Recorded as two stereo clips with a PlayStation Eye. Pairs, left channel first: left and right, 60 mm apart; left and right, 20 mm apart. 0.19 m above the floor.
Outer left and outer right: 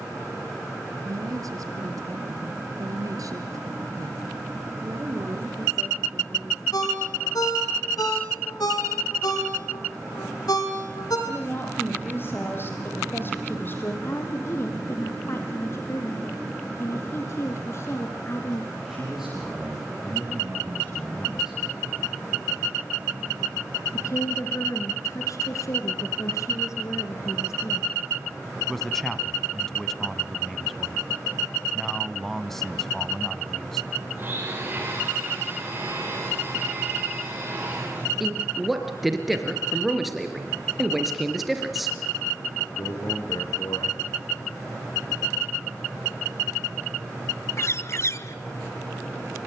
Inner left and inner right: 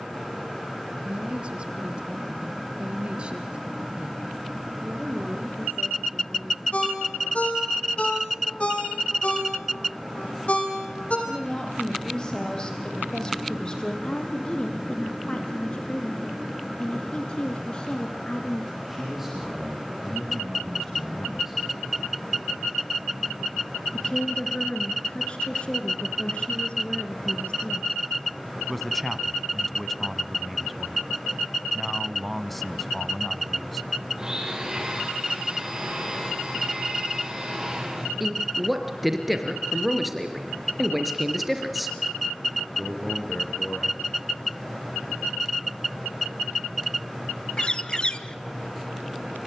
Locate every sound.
1.1 s a woman speaking: 65° right (ahead or behind), 3.5 m
4.8 s a woman speaking: 50° right (ahead or behind), 4.5 m
6.7 s a ringtone: 75° left (ahead or behind), 5.5 m
11.3 s a woman speaking: 35° left (ahead or behind), 6.5 m
14.0 s a woman speaking: 45° left (ahead or behind), 2 m
18.9 s a man speaking: 5° right (ahead or behind), 6.5 m
23.9 s a woman speaking: 55° left (ahead or behind), 2.5 m
28.7 s a man speaking: 5° left (ahead or behind), 1.4 m
34.2 s a blender: 30° right (ahead or behind), 7.5 m
38.2 s a man speaking: centre (ahead or behind), 4 m
42.8 s a man speaking: 65° left (ahead or behind), 3.5 m
47.6 s a bird: 45° left (ahead or behind), 0.9 m